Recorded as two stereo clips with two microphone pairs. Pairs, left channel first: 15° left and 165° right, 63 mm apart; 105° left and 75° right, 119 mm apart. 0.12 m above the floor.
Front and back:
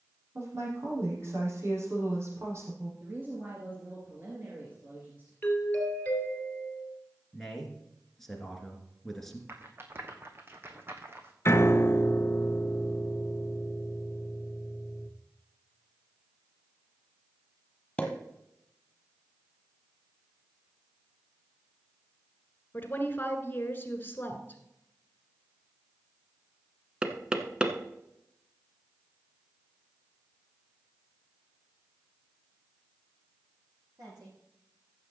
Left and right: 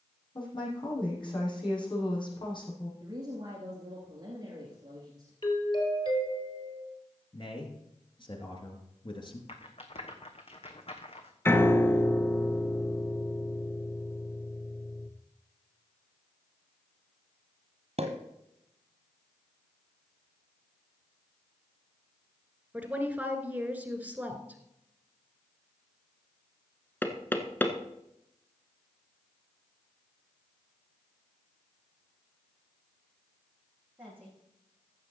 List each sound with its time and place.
0.3 s a woman speaking: 155° left, 5 m
3.0 s a woman speaking: 115° right, 2.5 m
5.4 s a doorbell: 75° left, 2.5 m
7.3 s a man speaking: 100° left, 2 m
9.5 s a rattle: 145° left, 1.3 m
11.4 s a piano: 40° left, 0.6 m
18.0 s a pop: 60° right, 1.5 m
22.7 s a woman speaking: 5° right, 1.3 m
27.0 s knocking: 150° left, 1.0 m
34.0 s a woman speaking: 150° right, 6.5 m